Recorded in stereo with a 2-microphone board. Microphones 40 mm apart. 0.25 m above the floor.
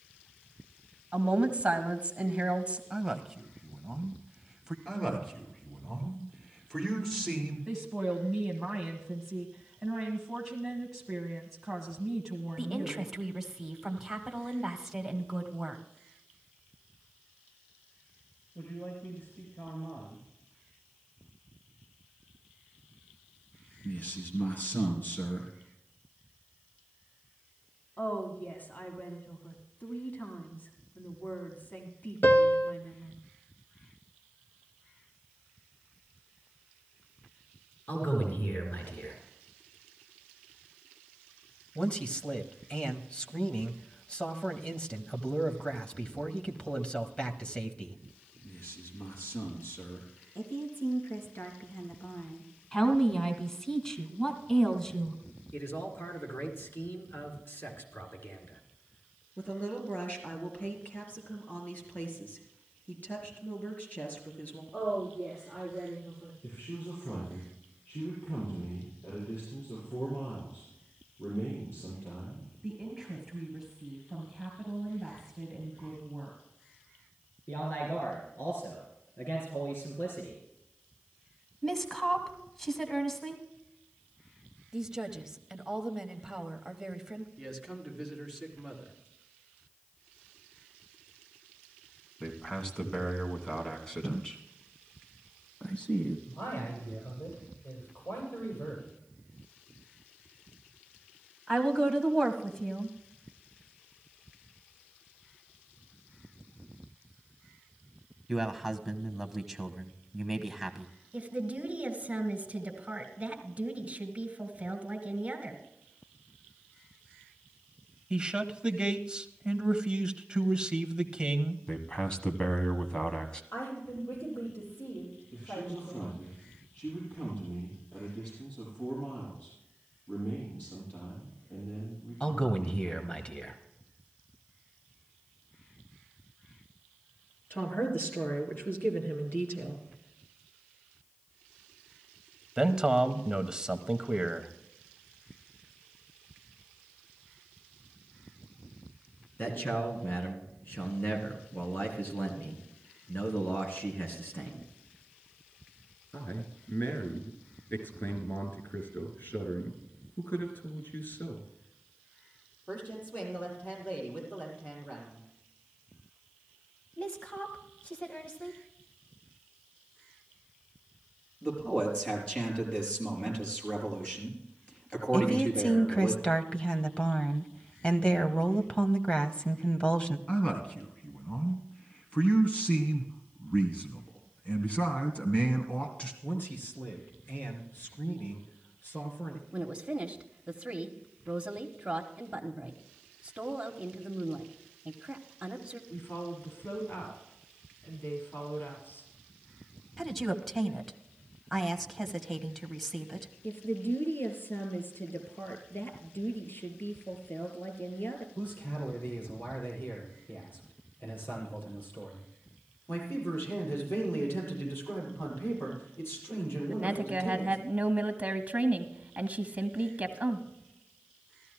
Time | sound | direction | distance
1.1 | a woman speaking | 30° right (ahead or behind) | 1.6 m
2.9 | a man speaking | 10° right (ahead or behind) | 1.2 m
4.8 | a man speaking | 15° left (ahead or behind) | 5 m
7.7 | a woman speaking | centre (ahead or behind) | 1.4 m
12.6 | a woman speaking | 10° right (ahead or behind) | 1.3 m
18.6 | a man speaking | 60° left (ahead or behind) | 3.5 m
23.8 | a man speaking | 45° left (ahead or behind) | 3 m
28.0 | a woman speaking | 45° left (ahead or behind) | 2.0 m
32.2 | a piano | 60° left (ahead or behind) | 0.8 m
37.9 | a man speaking | 60° left (ahead or behind) | 4 m
41.8 | a man speaking | 25° left (ahead or behind) | 1.1 m
48.4 | a man speaking | 70° left (ahead or behind) | 4.5 m
50.4 | a woman speaking | 70° left (ahead or behind) | 3.5 m
52.7 | a woman speaking | 20° left (ahead or behind) | 1.6 m
55.5 | a man speaking | 65° left (ahead or behind) | 3.5 m
59.4 | a woman speaking | 40° left (ahead or behind) | 4.5 m
64.7 | a woman speaking | 30° left (ahead or behind) | 8 m
66.4 | a man speaking | 60° left (ahead or behind) | 6.5 m
72.6 | a woman speaking | 5° left (ahead or behind) | 4 m
77.5 | a man speaking | 60° left (ahead or behind) | 3.5 m
81.6 | a woman speaking | 15° left (ahead or behind) | 1.7 m
84.7 | a woman speaking | 15° right (ahead or behind) | 1.1 m
87.4 | a man speaking | 15° left (ahead or behind) | 4 m
92.2 | a man speaking | 15° left (ahead or behind) | 2.5 m
94.0 | a man speaking | 25° left (ahead or behind) | 2 m
96.3 | a man speaking | 70° left (ahead or behind) | 7.5 m
101.5 | a woman speaking | 15° left (ahead or behind) | 1.7 m
108.3 | a man speaking | 5° right (ahead or behind) | 1.2 m
111.1 | a woman speaking | 25° right (ahead or behind) | 2 m
118.1 | a man speaking | 20° right (ahead or behind) | 1.0 m
121.7 | a man speaking | 20° left (ahead or behind) | 1.4 m
123.5 | a woman speaking | 80° left | 8 m
125.3 | a man speaking | 35° left (ahead or behind) | 6.5 m
132.2 | a man speaking | 25° left (ahead or behind) | 1.1 m
137.5 | a woman speaking | 50° left (ahead or behind) | 4.5 m
142.6 | a man speaking | 20° right (ahead or behind) | 0.9 m
149.4 | a man speaking | 45° left (ahead or behind) | 3.5 m
156.1 | a man speaking | 55° left (ahead or behind) | 4 m
162.7 | a woman speaking | 40° left (ahead or behind) | 7 m
167.0 | a woman speaking | 40° left (ahead or behind) | 1.1 m
171.4 | a man speaking | 30° left (ahead or behind) | 5 m
175.1 | a woman speaking | 25° left (ahead or behind) | 1.0 m
180.3 | a man speaking | 30° left (ahead or behind) | 2.5 m
186.2 | a man speaking | 50° left (ahead or behind) | 3.5 m
189.5 | a woman speaking | 25° right (ahead or behind) | 1.1 m
195.9 | a woman speaking | 65° left (ahead or behind) | 6.5 m
200.0 | a woman speaking | centre (ahead or behind) | 1.5 m
203.4 | a woman speaking | 55° left (ahead or behind) | 4 m
208.3 | a man speaking | 50° left (ahead or behind) | 7 m
212.9 | a man speaking | 65° left (ahead or behind) | 7.5 m
216.7 | a woman speaking | 35° right (ahead or behind) | 1.6 m